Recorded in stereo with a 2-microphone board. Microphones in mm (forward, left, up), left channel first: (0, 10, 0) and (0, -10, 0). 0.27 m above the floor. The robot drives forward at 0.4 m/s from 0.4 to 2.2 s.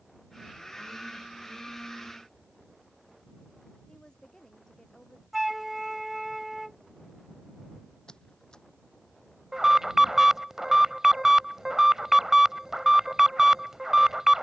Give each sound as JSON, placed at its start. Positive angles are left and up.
{"t": 3.9, "sound": "a woman speaking", "side_deg": 30}
{"t": 5.3, "sound": "a flute", "side_deg": -15}
{"t": 8.1, "sound": "a squeak", "side_deg": 35}
{"t": 9.5, "sound": "an alarm", "side_deg": -25}